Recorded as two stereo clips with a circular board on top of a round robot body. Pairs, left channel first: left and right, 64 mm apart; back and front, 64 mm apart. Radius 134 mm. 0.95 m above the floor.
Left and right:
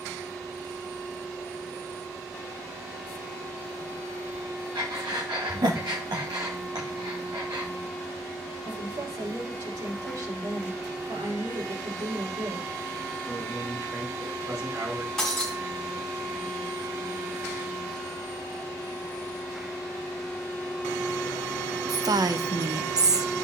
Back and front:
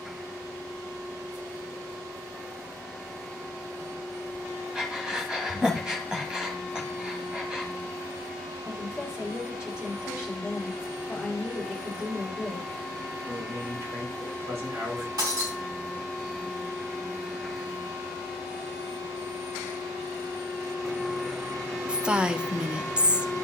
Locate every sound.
4.8 s breathing: 80° right, 1.9 m
8.7 s a woman speaking: 80° right, 3.5 m
13.3 s a man speaking: 50° right, 6 m
15.2 s breaking glass: 5° left, 4 m
21.9 s a woman speaking: 75° right, 0.8 m